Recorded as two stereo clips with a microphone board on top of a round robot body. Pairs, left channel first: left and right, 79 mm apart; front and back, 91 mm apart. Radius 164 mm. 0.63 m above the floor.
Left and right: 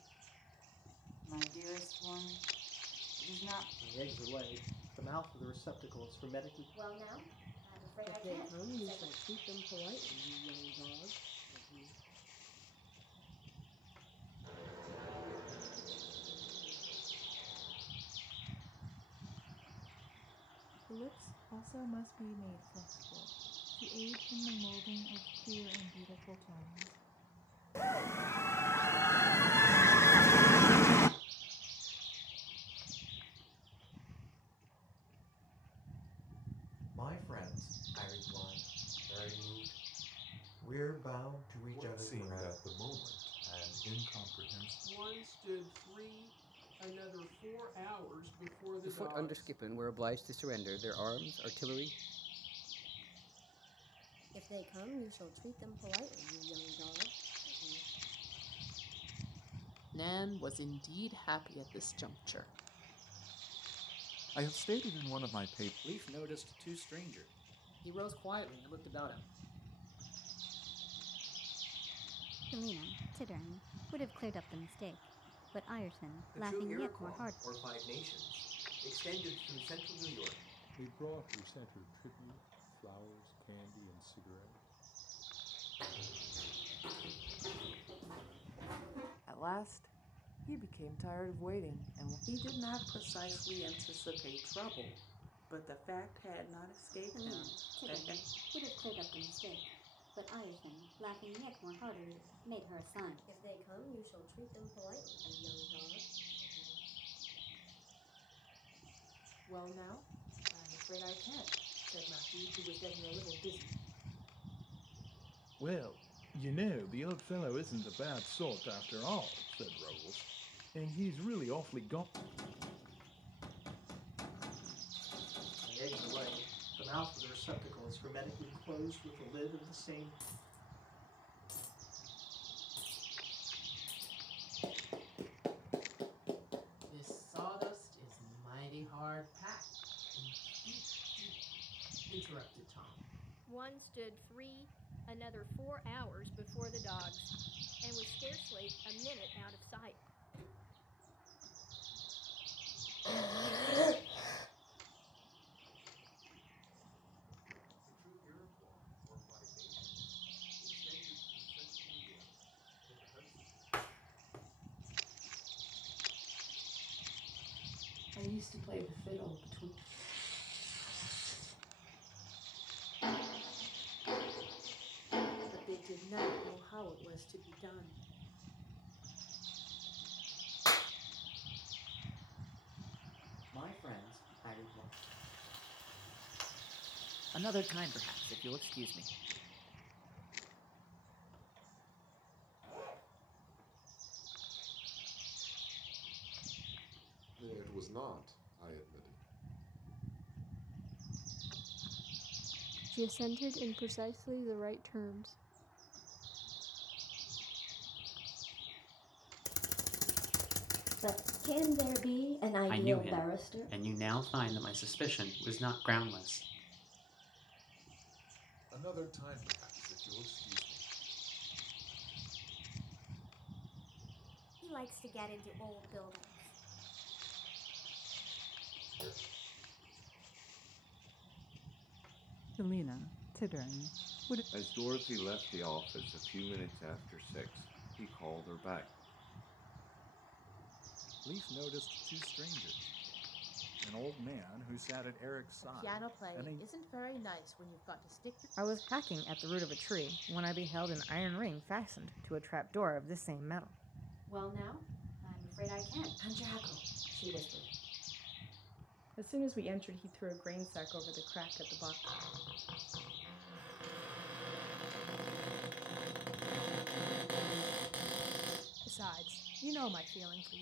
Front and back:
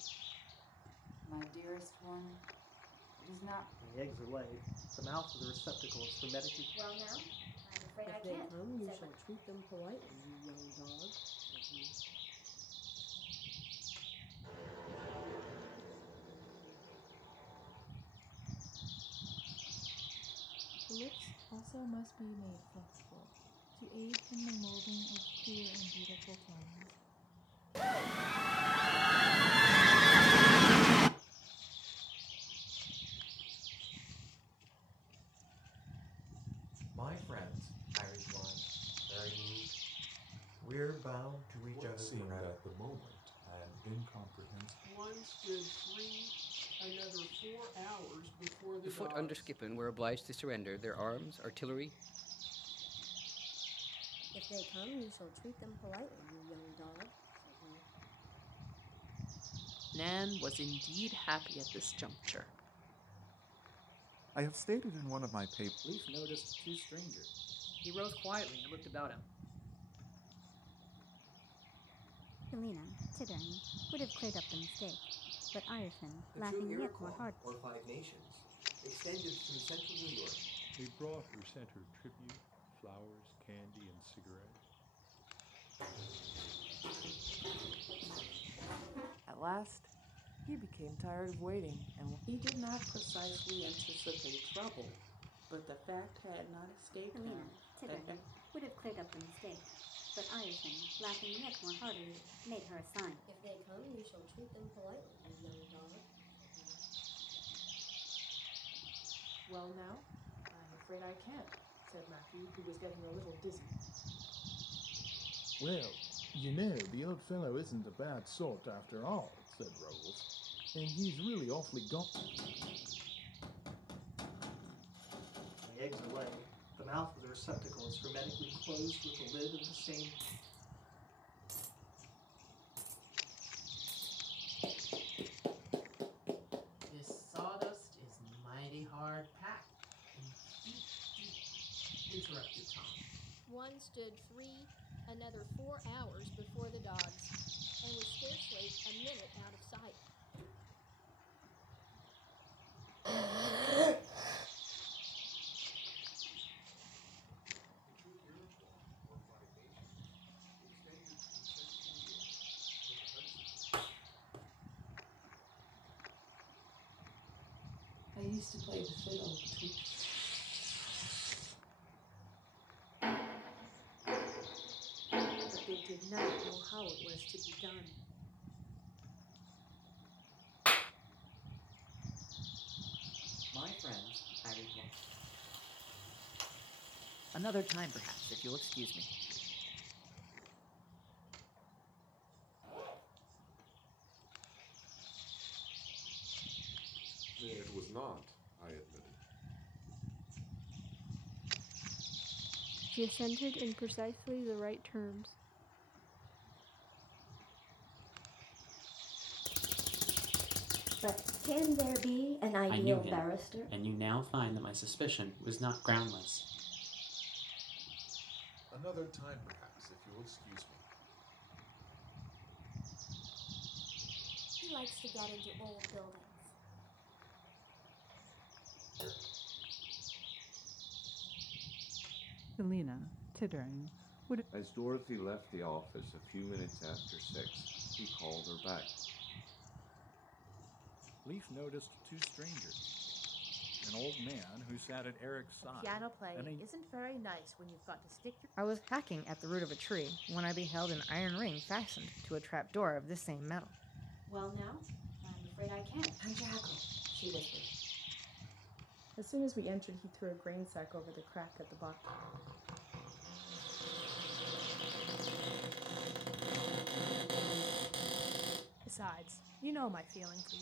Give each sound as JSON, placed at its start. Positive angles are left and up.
{"t": 1.2, "sound": "a woman speaking", "azimuth_deg": 45, "distance_m": 2.5}
{"t": 3.8, "sound": "a man speaking", "azimuth_deg": 70, "distance_m": 1.7}
{"t": 6.7, "sound": "a woman speaking", "azimuth_deg": -130, "distance_m": 4.5}
{"t": 8.1, "sound": "a woman speaking", "azimuth_deg": 55, "distance_m": 1.7}
{"t": 14.4, "sound": "a whoosh", "azimuth_deg": -135, "distance_m": 5.0}
{"t": 20.9, "sound": "a woman speaking", "azimuth_deg": 35, "distance_m": 1.1}
{"t": 27.8, "sound": "a scream", "azimuth_deg": 90, "distance_m": 1.3}
{"t": 36.9, "sound": "a man speaking", "azimuth_deg": 120, "distance_m": 3.0}
{"t": 41.7, "sound": "a man speaking", "azimuth_deg": 155, "distance_m": 2.5}
{"t": 44.8, "sound": "a woman speaking", "azimuth_deg": -140, "distance_m": 5.5}
{"t": 48.9, "sound": "a man speaking", "azimuth_deg": -90, "distance_m": 0.7}
{"t": 54.3, "sound": "a woman speaking", "azimuth_deg": -55, "distance_m": 1.0}
{"t": 59.9, "sound": "a woman speaking", "azimuth_deg": 100, "distance_m": 0.8}
{"t": 64.3, "sound": "a man speaking", "azimuth_deg": 125, "distance_m": 0.7}
{"t": 65.8, "sound": "a man speaking", "azimuth_deg": 0, "distance_m": 1.5}
{"t": 67.8, "sound": "a man speaking", "azimuth_deg": 105, "distance_m": 1.3}
{"t": 72.5, "sound": "a woman speaking", "azimuth_deg": 0, "distance_m": 0.5}
{"t": 76.3, "sound": "a man speaking", "azimuth_deg": 170, "distance_m": 4.0}
{"t": 80.8, "sound": "a man speaking", "azimuth_deg": 75, "distance_m": 1.0}
{"t": 85.8, "sound": "footsteps", "azimuth_deg": -170, "distance_m": 3.0}
{"t": 89.3, "sound": "a woman speaking", "azimuth_deg": 130, "distance_m": 0.9}
{"t": 92.3, "sound": "a woman speaking", "azimuth_deg": 145, "distance_m": 2.0}
{"t": 97.1, "sound": "a woman speaking", "azimuth_deg": -110, "distance_m": 2.5}
{"t": 103.3, "sound": "a woman speaking", "azimuth_deg": 145, "distance_m": 3.5}
{"t": 109.5, "sound": "a woman speaking", "azimuth_deg": 130, "distance_m": 3.0}
{"t": 115.6, "sound": "a man speaking", "azimuth_deg": 15, "distance_m": 0.8}
{"t": 122.1, "sound": "a gunshot", "azimuth_deg": 45, "distance_m": 2.0}
{"t": 125.6, "sound": "a man speaking", "azimuth_deg": -135, "distance_m": 6.5}
{"t": 130.2, "sound": "a dropped coin", "azimuth_deg": 125, "distance_m": 1.7}
{"t": 134.6, "sound": "running footsteps", "azimuth_deg": -130, "distance_m": 1.1}
{"t": 136.9, "sound": "a woman speaking", "azimuth_deg": -135, "distance_m": 5.5}
{"t": 143.5, "sound": "a woman speaking", "azimuth_deg": 25, "distance_m": 0.9}
{"t": 150.3, "sound": "a thud", "azimuth_deg": -160, "distance_m": 7.0}
{"t": 153.1, "sound": "breathing", "azimuth_deg": 135, "distance_m": 0.8}
{"t": 157.9, "sound": "a man speaking", "azimuth_deg": -155, "distance_m": 7.5}
{"t": 163.7, "sound": "a door slam", "azimuth_deg": 160, "distance_m": 1.4}
{"t": 168.2, "sound": "a woman speaking", "azimuth_deg": 170, "distance_m": 4.0}
{"t": 169.8, "sound": "tearing paper", "azimuth_deg": -145, "distance_m": 4.5}
{"t": 173.0, "sound": "ticking", "azimuth_deg": 110, "distance_m": 2.0}
{"t": 175.5, "sound": "a woman speaking", "azimuth_deg": 120, "distance_m": 2.5}
{"t": 180.7, "sound": "a clap", "azimuth_deg": 70, "distance_m": 1.0}
{"t": 183.5, "sound": "a man speaking", "azimuth_deg": 85, "distance_m": 2.5}
{"t": 184.9, "sound": "frying", "azimuth_deg": 170, "distance_m": 4.5}
{"t": 187.3, "sound": "a man speaking", "azimuth_deg": -50, "distance_m": 1.0}
{"t": 192.6, "sound": "a zipper", "azimuth_deg": -145, "distance_m": 2.5}
{"t": 197.4, "sound": "a man speaking", "azimuth_deg": -110, "distance_m": 2.5}
{"t": 202.9, "sound": "a woman speaking", "azimuth_deg": -110, "distance_m": 0.6}
{"t": 209.4, "sound": "typing on a keyboard", "azimuth_deg": 45, "distance_m": 0.9}
{"t": 211.0, "sound": "a woman speaking", "azimuth_deg": 90, "distance_m": 2.5}
{"t": 212.7, "sound": "a man speaking", "azimuth_deg": 170, "distance_m": 1.7}
{"t": 218.7, "sound": "a man speaking", "azimuth_deg": -130, "distance_m": 3.0}
{"t": 224.6, "sound": "a woman speaking", "azimuth_deg": 155, "distance_m": 1.7}
{"t": 229.0, "sound": "a clunk", "azimuth_deg": -130, "distance_m": 1.5}
{"t": 232.6, "sound": "a woman speaking", "azimuth_deg": 125, "distance_m": 0.5}
{"t": 234.5, "sound": "a man speaking", "azimuth_deg": 35, "distance_m": 1.3}
{"t": 241.2, "sound": "a man speaking", "azimuth_deg": -60, "distance_m": 0.9}
{"t": 245.6, "sound": "a woman speaking", "azimuth_deg": 125, "distance_m": 1.0}
{"t": 248.6, "sound": "a man speaking", "azimuth_deg": -80, "distance_m": 0.5}
{"t": 254.3, "sound": "a woman speaking", "azimuth_deg": -155, "distance_m": 7.0}
{"t": 256.2, "sound": "a woman speaking", "azimuth_deg": -135, "distance_m": 4.0}
{"t": 259.2, "sound": "a woman speaking", "azimuth_deg": -160, "distance_m": 1.0}
{"t": 262.0, "sound": "a cupboard door", "azimuth_deg": -160, "distance_m": 2.5}
{"t": 268.9, "sound": "a woman speaking", "azimuth_deg": -125, "distance_m": 0.9}